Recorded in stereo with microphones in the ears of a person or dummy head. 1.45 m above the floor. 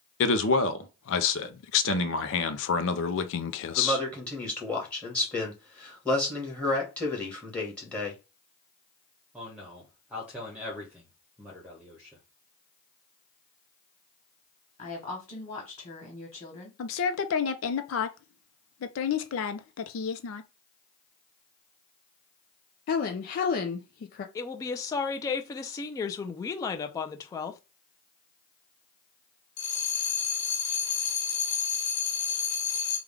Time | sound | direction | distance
0.2 | a man speaking | 70° left (ahead or behind) | 0.6 m
3.8 | a man speaking | centre (ahead or behind) | 1.6 m
9.3 | a man speaking | 10° right (ahead or behind) | 1.1 m
14.8 | a woman speaking | 40° left (ahead or behind) | 1.4 m
16.8 | a woman speaking | 70° left (ahead or behind) | 0.7 m
22.9 | a woman speaking | 50° left (ahead or behind) | 0.6 m
24.4 | a woman speaking | 15° left (ahead or behind) | 0.6 m
29.6 | a bell | 45° left (ahead or behind) | 1.6 m